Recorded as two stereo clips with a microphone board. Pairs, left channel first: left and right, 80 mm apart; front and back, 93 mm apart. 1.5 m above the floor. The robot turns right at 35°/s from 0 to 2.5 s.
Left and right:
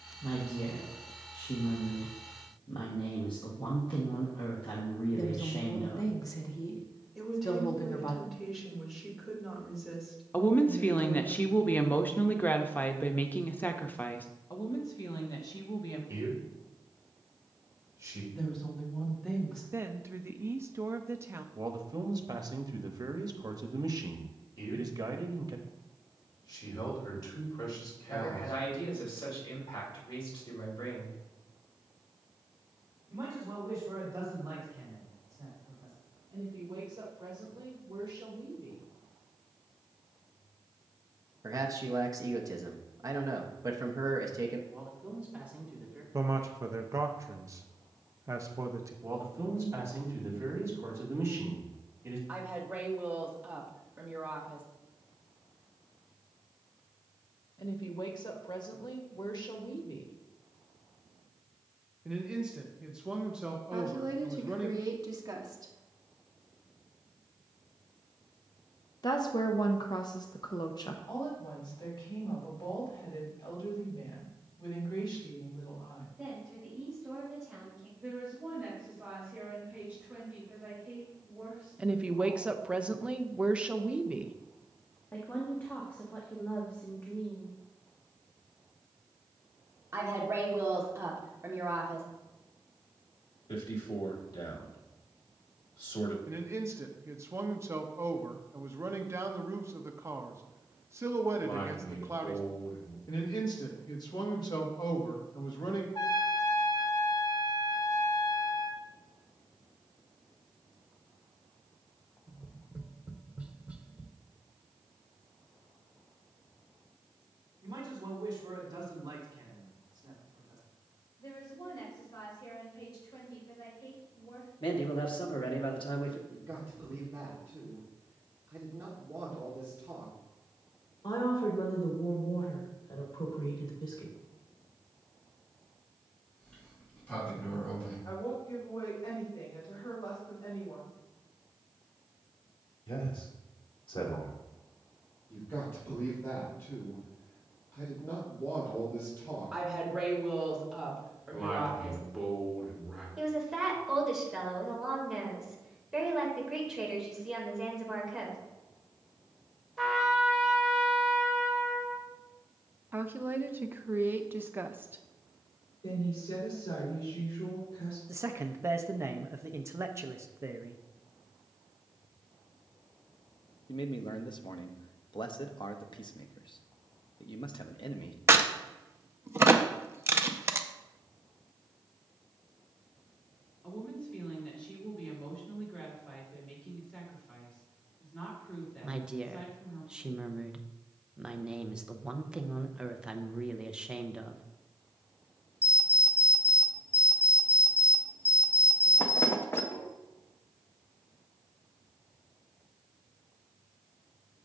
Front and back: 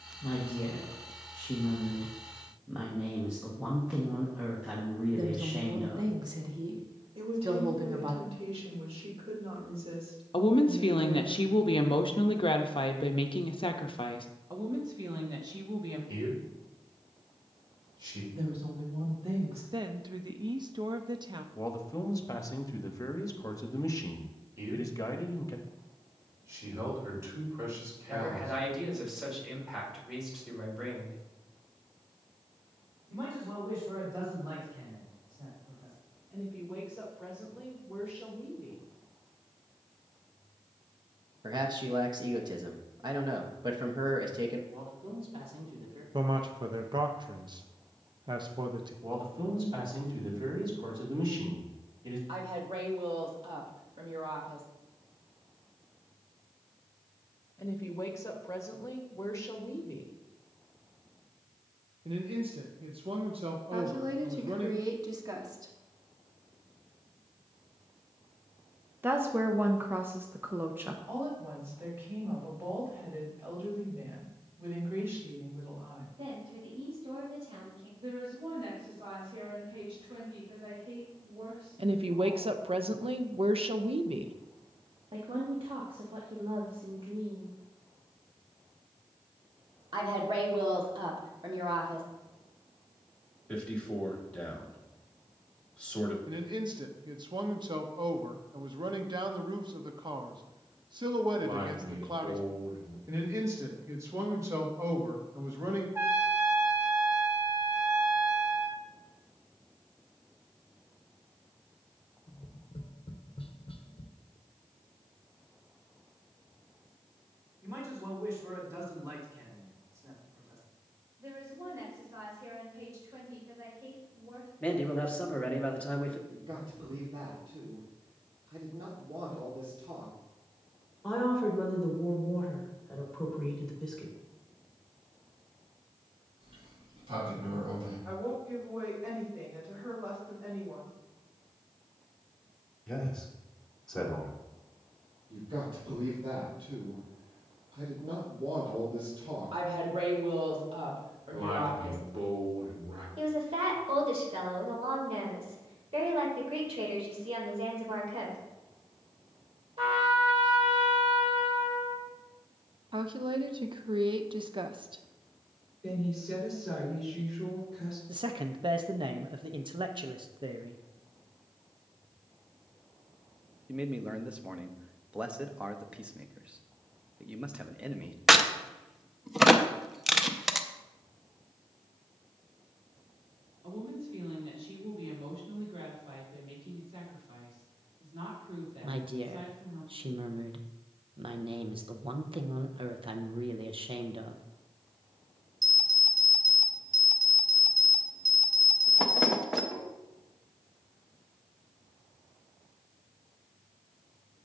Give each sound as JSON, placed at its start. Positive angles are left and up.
{"t": 0.2, "sound": "a woman speaking", "azimuth_deg": 20, "distance_m": 1.4}
{"t": 5.1, "sound": "a woman speaking", "azimuth_deg": 135, "distance_m": 1.3}
{"t": 7.2, "sound": "a woman speaking", "azimuth_deg": 180, "distance_m": 2.5}
{"t": 10.3, "sound": "a woman speaking", "azimuth_deg": 20, "distance_m": 0.6}
{"t": 14.5, "sound": "a woman speaking", "azimuth_deg": 130, "distance_m": 1.4}
{"t": 16.1, "sound": "a man speaking", "azimuth_deg": -140, "distance_m": 2.5}
{"t": 18.3, "sound": "a woman speaking", "azimuth_deg": 175, "distance_m": 2.0}
{"t": 19.7, "sound": "a woman speaking", "azimuth_deg": -145, "distance_m": 0.6}
{"t": 21.6, "sound": "a man speaking", "azimuth_deg": -55, "distance_m": 0.8}
{"t": 24.6, "sound": "a man speaking", "azimuth_deg": 120, "distance_m": 3.0}
{"t": 28.1, "sound": "a man speaking", "azimuth_deg": 95, "distance_m": 3.0}
{"t": 33.1, "sound": "a man speaking", "azimuth_deg": -135, "distance_m": 3.5}
{"t": 36.3, "sound": "a woman speaking", "azimuth_deg": -105, "distance_m": 2.0}
{"t": 41.4, "sound": "a man speaking", "azimuth_deg": -135, "distance_m": 0.9}
{"t": 44.7, "sound": "a man speaking", "azimuth_deg": -165, "distance_m": 2.0}
{"t": 46.1, "sound": "a man speaking", "azimuth_deg": -140, "distance_m": 0.7}
{"t": 49.0, "sound": "a man speaking", "azimuth_deg": -145, "distance_m": 2.0}
{"t": 52.3, "sound": "a woman speaking", "azimuth_deg": -160, "distance_m": 1.7}
{"t": 57.6, "sound": "a woman speaking", "azimuth_deg": 55, "distance_m": 1.3}
{"t": 62.0, "sound": "a man speaking", "azimuth_deg": -170, "distance_m": 0.8}
{"t": 63.7, "sound": "a woman speaking", "azimuth_deg": -130, "distance_m": 1.3}
{"t": 69.0, "sound": "a woman speaking", "azimuth_deg": 115, "distance_m": 0.6}
{"t": 71.1, "sound": "a woman speaking", "azimuth_deg": 115, "distance_m": 4.0}
{"t": 76.2, "sound": "a woman speaking", "azimuth_deg": -175, "distance_m": 4.0}
{"t": 78.0, "sound": "a woman speaking", "azimuth_deg": -165, "distance_m": 3.0}
{"t": 81.8, "sound": "a woman speaking", "azimuth_deg": -165, "distance_m": 0.6}
{"t": 85.1, "sound": "a woman speaking", "azimuth_deg": 155, "distance_m": 1.0}
{"t": 89.9, "sound": "a woman speaking", "azimuth_deg": -145, "distance_m": 1.6}
{"t": 93.5, "sound": "a man speaking", "azimuth_deg": 75, "distance_m": 2.0}
{"t": 96.3, "sound": "a man speaking", "azimuth_deg": -145, "distance_m": 0.8}
{"t": 101.4, "sound": "a man speaking", "azimuth_deg": 140, "distance_m": 1.9}
{"t": 103.1, "sound": "a man speaking", "azimuth_deg": 120, "distance_m": 1.6}
{"t": 106.0, "sound": "a trumpet", "azimuth_deg": 115, "distance_m": 1.6}
{"t": 112.3, "sound": "tapping", "azimuth_deg": -15, "distance_m": 0.6}
{"t": 117.6, "sound": "a man speaking", "azimuth_deg": -120, "distance_m": 2.5}
{"t": 121.2, "sound": "a woman speaking", "azimuth_deg": 125, "distance_m": 3.0}
{"t": 124.6, "sound": "a man speaking", "azimuth_deg": 75, "distance_m": 1.4}
{"t": 126.3, "sound": "a man speaking", "azimuth_deg": -150, "distance_m": 1.6}
{"t": 131.0, "sound": "a woman speaking", "azimuth_deg": 85, "distance_m": 4.0}
{"t": 136.4, "sound": "a sliding door", "azimuth_deg": 165, "distance_m": 4.0}
{"t": 138.1, "sound": "a woman speaking", "azimuth_deg": 115, "distance_m": 3.5}
{"t": 142.9, "sound": "a man speaking", "azimuth_deg": 85, "distance_m": 2.5}
{"t": 145.3, "sound": "a man speaking", "azimuth_deg": 150, "distance_m": 4.0}
{"t": 149.5, "sound": "a woman speaking", "azimuth_deg": -175, "distance_m": 3.0}
{"t": 151.3, "sound": "a man speaking", "azimuth_deg": 180, "distance_m": 3.0}
{"t": 153.2, "sound": "a woman speaking", "azimuth_deg": -175, "distance_m": 2.5}
{"t": 159.8, "sound": "a trumpet", "azimuth_deg": 175, "distance_m": 2.0}
{"t": 162.9, "sound": "a woman speaking", "azimuth_deg": -155, "distance_m": 0.6}
{"t": 165.8, "sound": "a woman speaking", "azimuth_deg": 95, "distance_m": 4.0}
{"t": 168.1, "sound": "a man speaking", "azimuth_deg": -145, "distance_m": 0.7}
{"t": 173.7, "sound": "a man speaking", "azimuth_deg": 100, "distance_m": 0.7}
{"t": 178.3, "sound": "a crack", "azimuth_deg": -95, "distance_m": 0.5}
{"t": 183.6, "sound": "a woman speaking", "azimuth_deg": 165, "distance_m": 3.5}
{"t": 188.8, "sound": "a woman speaking", "azimuth_deg": -170, "distance_m": 0.7}
{"t": 195.6, "sound": "an alarm clock", "azimuth_deg": 90, "distance_m": 0.7}
{"t": 199.7, "sound": "tapping", "azimuth_deg": 95, "distance_m": 2.0}